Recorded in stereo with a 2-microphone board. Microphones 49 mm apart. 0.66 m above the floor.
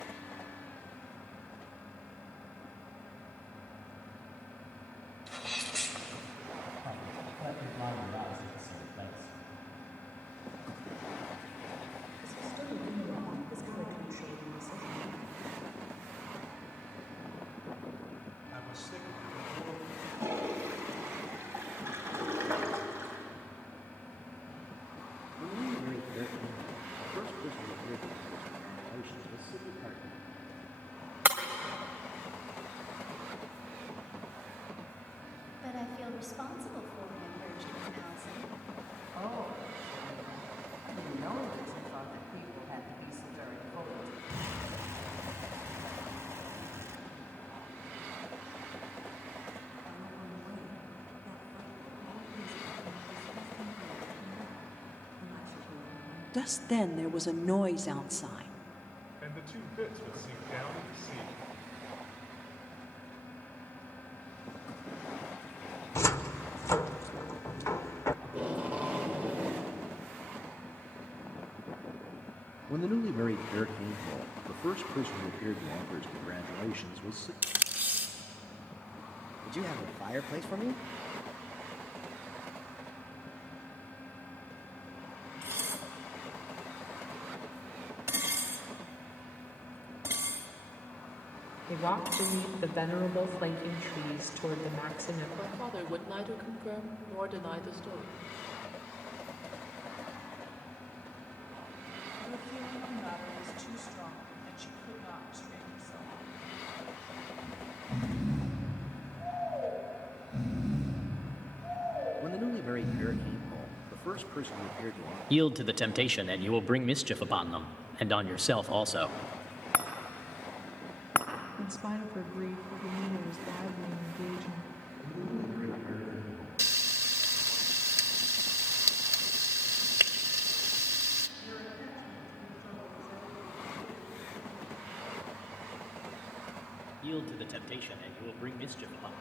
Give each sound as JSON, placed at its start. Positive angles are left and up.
{"t": 5.3, "sound": "a sneeze", "side_deg": 5, "distance_m": 3.0}
{"t": 6.8, "sound": "a man speaking", "side_deg": -65, "distance_m": 3.5}
{"t": 12.2, "sound": "a woman speaking", "side_deg": -85, "distance_m": 8.0}
{"t": 18.5, "sound": "a man speaking", "side_deg": -10, "distance_m": 4.5}
{"t": 20.0, "sound": "a toilet flushing", "side_deg": -70, "distance_m": 3.5}
{"t": 25.4, "sound": "a man speaking", "side_deg": -35, "distance_m": 1.6}
{"t": 31.2, "sound": "breaking glass", "side_deg": -40, "distance_m": 2.0}
{"t": 35.6, "sound": "a woman speaking", "side_deg": 0, "distance_m": 4.0}
{"t": 39.1, "sound": "a woman speaking", "side_deg": -75, "distance_m": 4.5}
{"t": 44.3, "sound": "an explosion", "side_deg": -75, "distance_m": 3.0}
{"t": 49.9, "sound": "a woman speaking", "side_deg": -70, "distance_m": 7.5}
{"t": 56.3, "sound": "a woman speaking", "side_deg": 5, "distance_m": 0.8}
{"t": 59.2, "sound": "a man speaking", "side_deg": 25, "distance_m": 2.5}
{"t": 66.0, "sound": "a cupboard door", "side_deg": 65, "distance_m": 0.5}
{"t": 68.2, "sound": "tape being pulled", "side_deg": -35, "distance_m": 3.0}
{"t": 72.7, "sound": "a man speaking", "side_deg": 35, "distance_m": 0.7}
{"t": 77.4, "sound": "tape being pulled", "side_deg": -40, "distance_m": 1.7}
{"t": 79.5, "sound": "a man speaking", "side_deg": 5, "distance_m": 0.6}
{"t": 85.4, "sound": "dishes clattering", "side_deg": -70, "distance_m": 1.9}
{"t": 91.7, "sound": "a woman speaking", "side_deg": 55, "distance_m": 2.5}
{"t": 95.4, "sound": "a woman speaking", "side_deg": -25, "distance_m": 1.9}
{"t": 102.2, "sound": "a woman speaking", "side_deg": 5, "distance_m": 4.0}
{"t": 107.4, "sound": "snoring", "side_deg": -5, "distance_m": 4.5}
{"t": 112.2, "sound": "a man speaking", "side_deg": 35, "distance_m": 0.7}
{"t": 115.3, "sound": "a man speaking", "side_deg": -10, "distance_m": 0.6}
{"t": 119.7, "sound": "a chime", "side_deg": 50, "distance_m": 1.3}
{"t": 121.6, "sound": "a woman speaking", "side_deg": -15, "distance_m": 1.0}
{"t": 125.0, "sound": "a man speaking", "side_deg": -80, "distance_m": 5.0}
{"t": 126.6, "sound": "frying", "side_deg": -65, "distance_m": 0.6}
{"t": 131.4, "sound": "a woman speaking", "side_deg": 80, "distance_m": 9.0}
{"t": 137.0, "sound": "a man speaking", "side_deg": 40, "distance_m": 1.5}